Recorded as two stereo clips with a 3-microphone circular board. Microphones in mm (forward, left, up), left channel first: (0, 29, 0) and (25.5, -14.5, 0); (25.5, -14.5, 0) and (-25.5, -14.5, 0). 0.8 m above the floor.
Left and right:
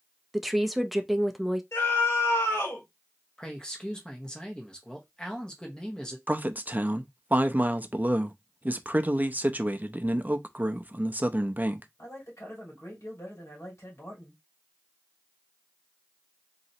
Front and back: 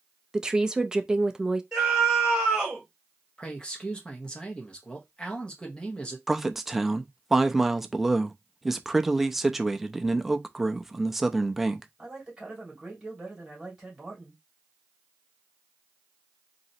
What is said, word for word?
The trees were dripping with moisture. No! Pray excuse my anxiety, Miss Gwilt. Alan's good name is at Prophetstown, five miles below, is prettily situated in an oak grove on the southern bank. I like the cut of him a great deal better than I like Ted Barton.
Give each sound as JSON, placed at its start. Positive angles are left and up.
{"t": 0.3, "sound": "a woman speaking", "azimuth_deg": -150, "distance_m": 0.5}
{"t": 1.7, "sound": "a scream", "azimuth_deg": 105, "distance_m": 3.0}
{"t": 3.4, "sound": "a man speaking", "azimuth_deg": 60, "distance_m": 1.2}
{"t": 6.3, "sound": "a man speaking", "azimuth_deg": -100, "distance_m": 0.5}
{"t": 12.0, "sound": "a man speaking", "azimuth_deg": 105, "distance_m": 3.0}